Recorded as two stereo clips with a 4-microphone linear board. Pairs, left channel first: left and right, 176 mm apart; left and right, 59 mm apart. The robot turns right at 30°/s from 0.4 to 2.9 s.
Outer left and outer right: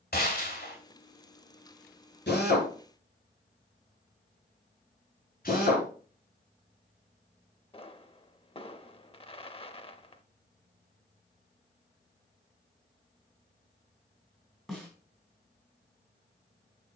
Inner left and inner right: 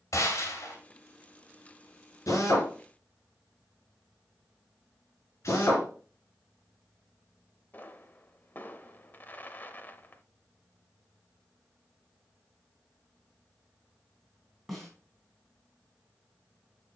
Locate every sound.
0.1 s a gunshot: 65° left (ahead or behind), 1.9 m; by 0.8 s 70° left (ahead or behind), 1.9 m
2.3 s a drill: 75° left (ahead or behind), 4 m; by 5.9 s 60° left (ahead or behind), 4 m
7.7 s a pop: 30° left (ahead or behind), 0.6 m
14.7 s a snare drum: centre (ahead or behind), 4 m